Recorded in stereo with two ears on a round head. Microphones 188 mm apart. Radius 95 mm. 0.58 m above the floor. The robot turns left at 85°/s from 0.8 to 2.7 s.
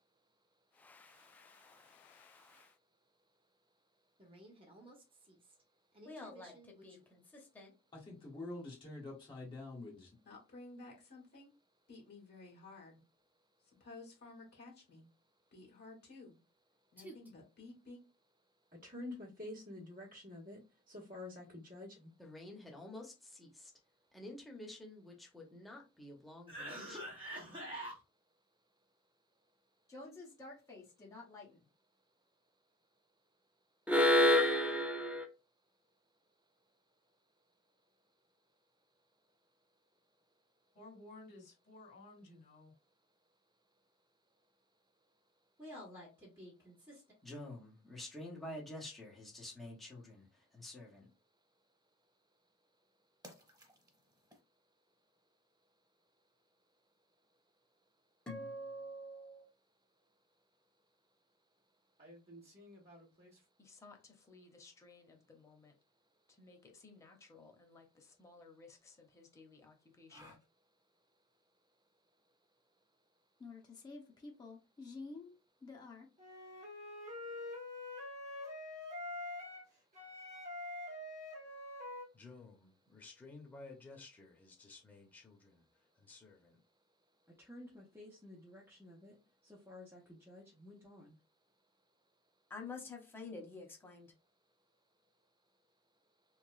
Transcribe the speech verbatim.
The rain had almost ceased. We all like to be consistent. I think the world is turned upside downwards. Not bring back something? Beat me very hard. Suppose farmer catch me. Beat hard too. Nothing but beat, beat. I turned my face in the direction of it, so far as I could judge. The rain had almost ceased, an intermission which would not be of long duration. Jones's dark face did not lighten. Forewarned is forearmed, you know. We all like to be consistent. Joan, restrained by a gesture, his dismayed children and servant. I have been seeing about a place. He sought to flee the strain of the moment, to make it seem natural and like the smaller risks of his daily occupation. In order to save the people, Jean d'Arc Joan, restrained by a gesture, his dismayed children and servant. I turned my face in the direction of it, so far as I could judge, and went on. I must have fainted, he exclaimed.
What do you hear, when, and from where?
4.2 s a woman speaking: 25° right (ahead or behind), 0.7 m
6.0 s a woman speaking: 10° left (ahead or behind), 0.8 m
7.9 s a man speaking: 25° left (ahead or behind), 1.3 m
10.2 s a woman speaking: 50° left (ahead or behind), 1.7 m
17.0 s a woman speaking: 10° right (ahead or behind), 0.9 m
18.7 s a woman speaking: 40° right (ahead or behind), 1.1 m
22.2 s a woman speaking: centre (ahead or behind), 0.7 m
26.5 s a cough: 25° right (ahead or behind), 0.9 m
29.9 s a woman speaking: 15° left (ahead or behind), 1.2 m
33.9 s an alarm: 5° right (ahead or behind), 0.5 m
40.8 s a woman speaking: 45° left (ahead or behind), 2 m
45.6 s a woman speaking: 10° right (ahead or behind), 1.5 m
47.2 s a man speaking: centre (ahead or behind), 1.0 m
53.2 s a splash: 20° right (ahead or behind), 0.6 m
58.3 s a guitar: 5° left (ahead or behind), 1.1 m
62.0 s a man speaking: 30° right (ahead or behind), 1.0 m
63.6 s a woman speaking: 15° left (ahead or behind), 0.7 m
70.1 s a gasp: 20° right (ahead or behind), 0.8 m
73.4 s a woman speaking: 20° left (ahead or behind), 0.6 m
76.2 s a flute: 35° right (ahead or behind), 1.1 m
82.1 s a man speaking: 10° left (ahead or behind), 0.7 m
87.3 s a woman speaking: 10° right (ahead or behind), 0.6 m
92.5 s a woman speaking: 10° left (ahead or behind), 0.7 m